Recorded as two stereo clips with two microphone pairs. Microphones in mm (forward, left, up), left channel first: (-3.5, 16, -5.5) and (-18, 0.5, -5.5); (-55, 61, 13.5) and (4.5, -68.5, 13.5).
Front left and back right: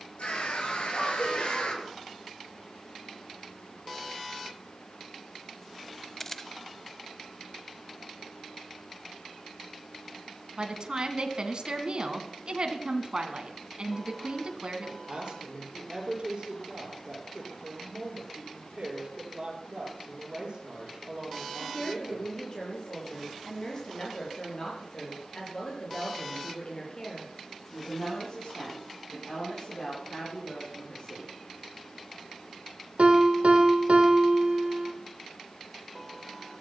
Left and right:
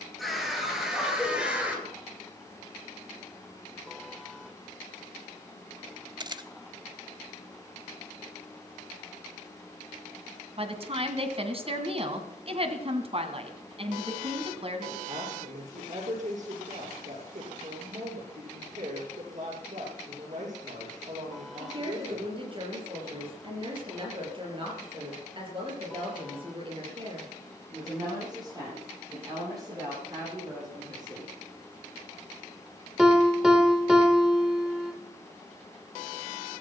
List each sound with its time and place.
0.2 s a scream: 25° left, 6.5 m; by 1.9 s 15° left, 6 m
6.2 s a camera shutter: 25° right, 0.9 m
10.6 s a woman speaking: 105° right, 2.5 m
15.1 s a woman speaking: 95° right, 8 m
21.6 s a woman speaking: 15° right, 6.5 m
27.7 s a woman speaking: 5° right, 10 m
33.0 s a piano: 150° right, 2.5 m